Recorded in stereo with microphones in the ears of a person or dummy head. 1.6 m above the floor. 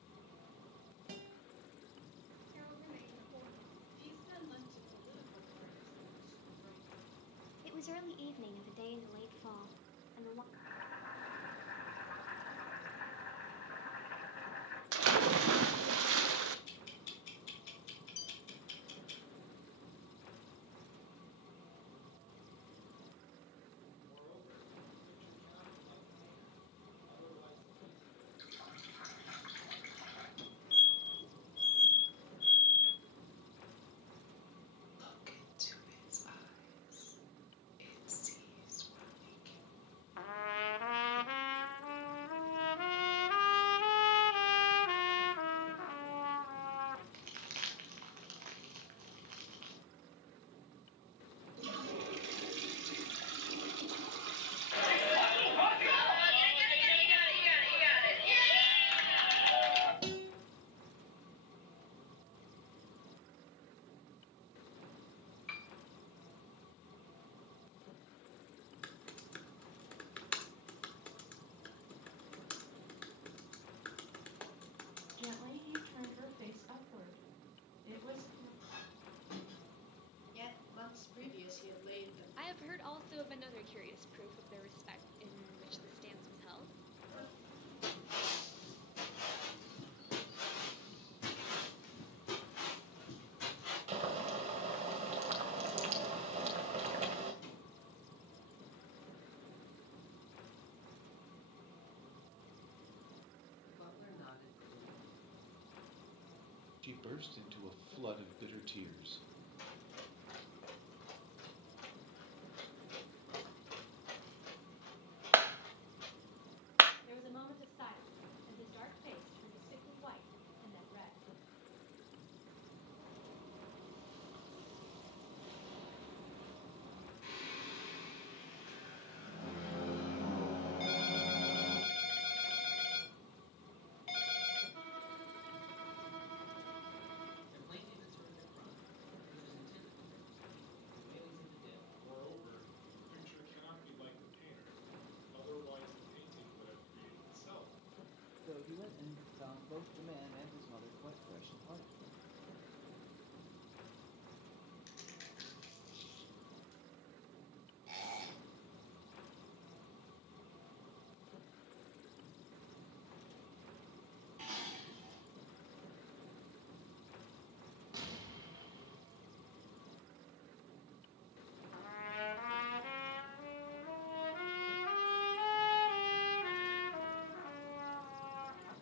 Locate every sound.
1.1 s a guitar: 35° right (ahead or behind), 1.0 m
2.5 s a woman speaking: 40° right (ahead or behind), 1.9 m
3.9 s a woman speaking: 90° left, 6 m
7.6 s a woman speaking: 45° left (ahead or behind), 0.8 m
10.5 s boiling: 70° left (ahead or behind), 4.5 m
14.9 s a splash: 65° right (ahead or behind), 0.8 m
16.7 s ticking: 70° left (ahead or behind), 2 m
18.2 s a bell: 70° left (ahead or behind), 5 m
24.0 s a man speaking: 45° left (ahead or behind), 3 m
28.4 s a running tap: 70° left (ahead or behind), 4 m
30.4 s a fire alarm: 45° left (ahead or behind), 5 m
35.0 s whispering: 85° left, 3.5 m
40.2 s a trumpet: 70° left (ahead or behind), 0.6 m
47.1 s crumpling: 40° right (ahead or behind), 1.1 m
51.6 s a toilet flushing: 65° right (ahead or behind), 1.0 m
54.7 s a shout: 70° left (ahead or behind), 5.5 m
60.0 s a guitar: 30° right (ahead or behind), 2 m
65.5 s a piano: 5° left (ahead or behind), 2 m
68.8 s typing on a keyboard: 10° left (ahead or behind), 1.5 m
75.2 s a woman speaking: 20° right (ahead or behind), 1.7 m
78.6 s a clink: 75° left (ahead or behind), 4 m
80.3 s a woman speaking: 30° left (ahead or behind), 5 m
82.4 s a woman speaking: 5° right (ahead or behind), 0.9 m
87.1 s footsteps: 35° left (ahead or behind), 4.5 m; by 93.8 s 70° left (ahead or behind), 5.5 m
93.9 s boiling: 40° right (ahead or behind), 2.0 m
97.4 s a thud: 65° left (ahead or behind), 5 m
103.6 s a woman speaking: 75° left (ahead or behind), 4.5 m
106.8 s a man speaking: 30° right (ahead or behind), 1.4 m
109.6 s running footsteps: 70° left (ahead or behind), 5.5 m; by 116.2 s 45° left (ahead or behind), 4 m
115.3 s a clap: 15° right (ahead or behind), 0.6 m
117.1 s a woman speaking: 35° left (ahead or behind), 2.5 m
122.8 s a zipper: 25° right (ahead or behind), 1.9 m
127.2 s singing: 60° left (ahead or behind), 3.5 m
130.8 s a ringtone: 45° left (ahead or behind), 3.5 m
134.7 s a violin: 70° right (ahead or behind), 1.2 m
137.5 s a man speaking: 80° left, 6 m
142.0 s a man speaking: 55° left (ahead or behind), 5 m
148.5 s a man speaking: 15° right (ahead or behind), 1.0 m
154.9 s a crack: 80° left, 3.5 m
157.9 s a squeak: 50° right (ahead or behind), 3 m
164.4 s dishes clattering: 35° right (ahead or behind), 2.0 m
167.9 s an explosion: 20° right (ahead or behind), 1.9 m
171.7 s a trumpet: 45° left (ahead or behind), 1.8 m